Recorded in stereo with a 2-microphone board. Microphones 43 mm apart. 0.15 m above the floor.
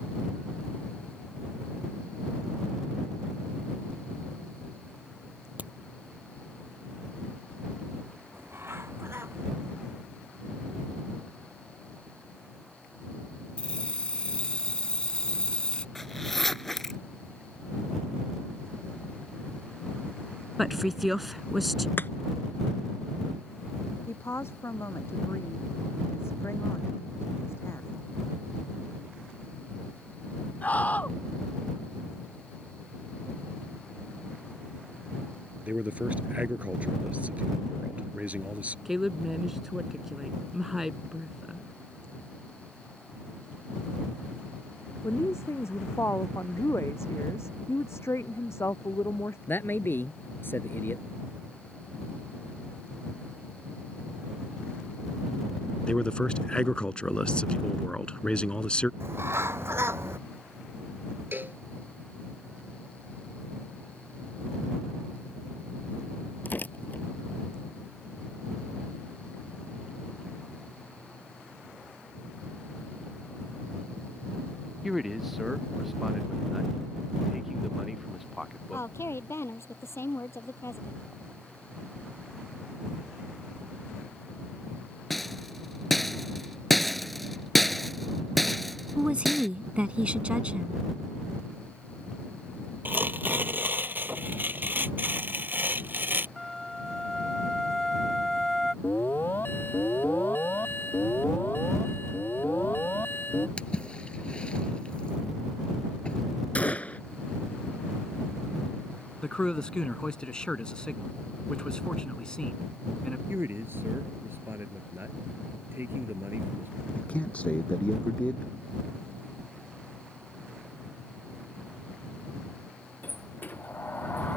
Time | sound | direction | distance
5.6 | a crack | 40° right (ahead or behind) | ?
8.3 | a bird | 65° right (ahead or behind) | ?
13.6 | keys jangling | 25° left (ahead or behind) | ?
15.9 | a zipper | 5° left (ahead or behind) | ?
20.6 | a woman speaking | 5° right (ahead or behind) | ?
22.0 | chopping | 55° left (ahead or behind) | ?
24.1 | a woman speaking | 70° left (ahead or behind) | ?
30.6 | a scream | 35° left (ahead or behind) | ?
35.6 | a man speaking | 30° right (ahead or behind) | ?
38.9 | a woman speaking | 10° right (ahead or behind) | ?
45.0 | a woman speaking | 80° left | ?
49.5 | a man speaking | 55° left (ahead or behind) | ?
55.9 | a man speaking | 25° left (ahead or behind) | ?
59.0 | a bird | 65° right (ahead or behind) | ?
61.3 | a cowbell | 50° right (ahead or behind) | ?
66.5 | tearing paper | 45° left (ahead or behind) | ?
74.8 | a man speaking | 5° right (ahead or behind) | ?
78.7 | a woman speaking | 75° left (ahead or behind) | ?
85.1 | a rattle | centre (ahead or behind) | ?
89.0 | a woman speaking | 30° right (ahead or behind) | ?
92.8 | tearing paper | 50° right (ahead or behind) | ?
96.4 | a flute | 5° left (ahead or behind) | ?
98.8 | an alarm | 50° left (ahead or behind) | ?
103.6 | a splash | 25° left (ahead or behind) | ?
106.5 | a gunshot | 35° left (ahead or behind) | ?
109.2 | a man speaking | 20° left (ahead or behind) | ?
113.3 | a man speaking | 55° right (ahead or behind) | ?
117.0 | a man speaking | 30° left (ahead or behind) | ?
123.0 | a sliding door | 45° left (ahead or behind) | ?